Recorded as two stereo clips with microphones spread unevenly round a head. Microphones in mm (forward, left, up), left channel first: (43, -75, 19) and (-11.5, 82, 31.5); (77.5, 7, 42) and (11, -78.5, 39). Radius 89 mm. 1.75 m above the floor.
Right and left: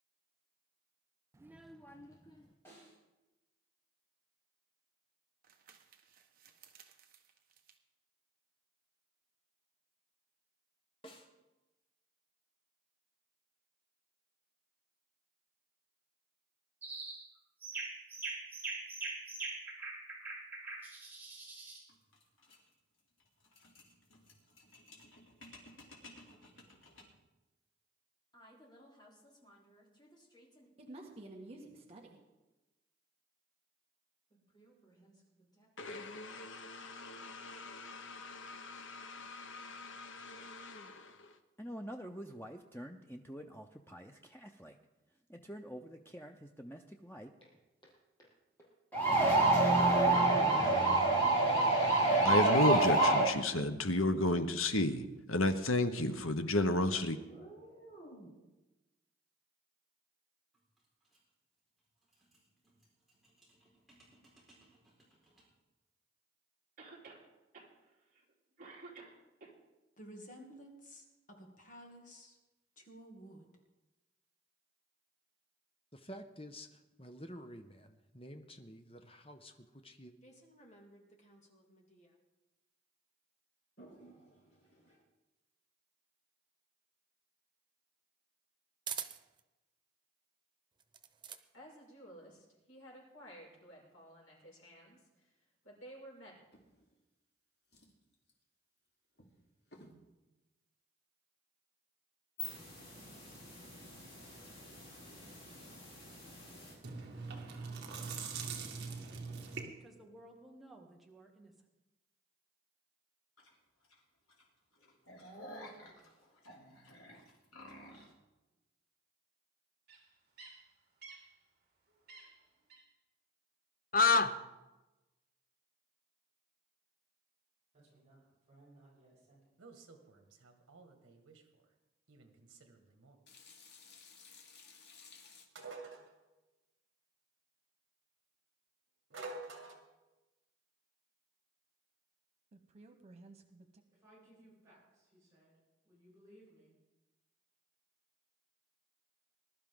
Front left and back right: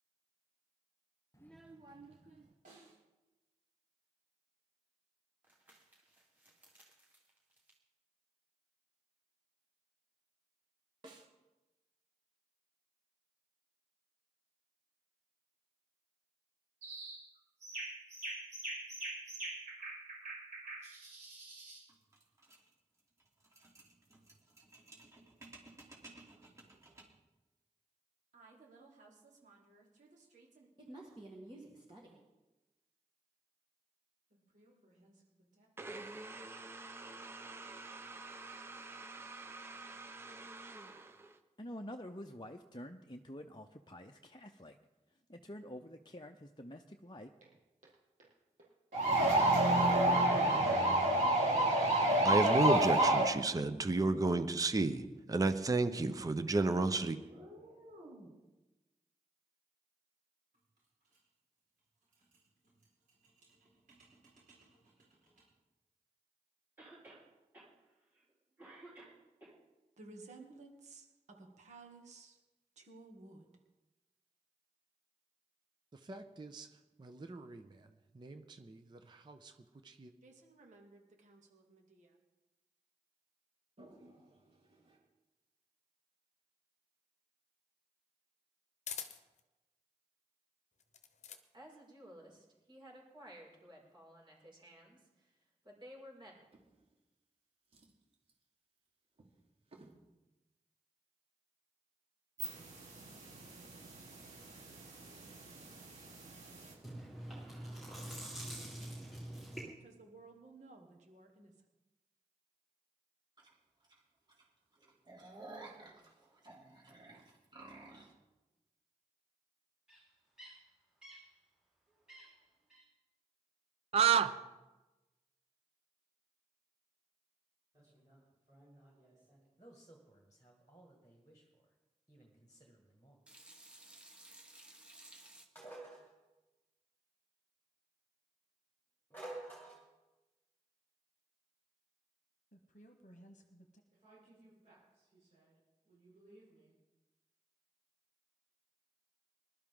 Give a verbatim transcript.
No one because I, the little houseless wanderer, through the streets and... It must be an amusing study. The preoperative attack. I know another whose wife turned into an ultra-pious Catholic and turned over the care of his domestic life. I have no objection, she said, to your going to sea, and I thank you for the generosity. The resemblance of a palace to a wood. The fact is, my literary man named to me that a house with which he had... Jason remembered the Council of Medea. As a duelist, he had acquired who had fallen at his hands, but they were met. Because the world will know that you are innocent. Ah! Touching nothing, for I am not yet ascended. Those silkworms have all that they wish for, even considerably more. The preoperative attack. If I give you facts, he said, will you believe me?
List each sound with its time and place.
1.3 s a child speaking: 70° left, 0.5 m; by 2.5 s 135° right, 1.0 m
2.6 s a snare drum: 150° right, 6.5 m
5.4 s crumpling: 150° left, 1.3 m
11.0 s a snare drum: 120° right, 1.5 m
16.8 s a bird: 170° right, 3.5 m
21.9 s a rattle: 65° right, 3 m
28.3 s a woman speaking: 140° right, 3.5 m
30.8 s a woman speaking: 170° left, 1.7 m
34.3 s a woman speaking: 140° right, 5 m
35.8 s a blender: 60° right, 0.9 m
41.6 s a man speaking: 10° left, 0.6 m
47.4 s footsteps: 130° right, 4 m; by 48.7 s 150° right, 4 m
48.9 s a siren: 150° right, 5.5 m; by 53.2 s 115° right, 5 m
52.2 s a man speaking: 70° right, 1.0 m
57.3 s a cat meowing: 125° right, 5 m
60.5 s a rattle: 160° right, 4.5 m
66.8 s a cough: 155° left, 3.5 m
70.0 s a woman speaking: 120° right, 2.5 m
75.9 s a man speaking: 115° right, 0.7 m
80.2 s a woman speaking: 125° right, 2 m
83.8 s a toilet flushing: 100° right, 6.5 m
88.9 s a camera shutter: 50° left, 0.8 m
91.5 s a woman speaking: 80° right, 5.5 m
96.5 s a drawer: 100° right, 2 m
102.4 s a hiss: 130° right, 6 m
106.8 s chewing: 145° left, 2 m
109.7 s a woman speaking: 160° right, 1.5 m
113.4 s chewing: 80° right, 3 m
119.9 s a bird: 145° left, 3.5 m
123.9 s a scream: 110° right, 0.7 m
127.7 s a man speaking: 165° left, 9.5 m
129.6 s a man speaking: 120° left, 1.7 m
133.3 s a running tap: 45° right, 1.9 m
135.6 s dishes clattering: 130° left, 2.5 m
142.5 s a woman speaking: 60° left, 0.9 m
143.9 s a woman speaking: 175° right, 10 m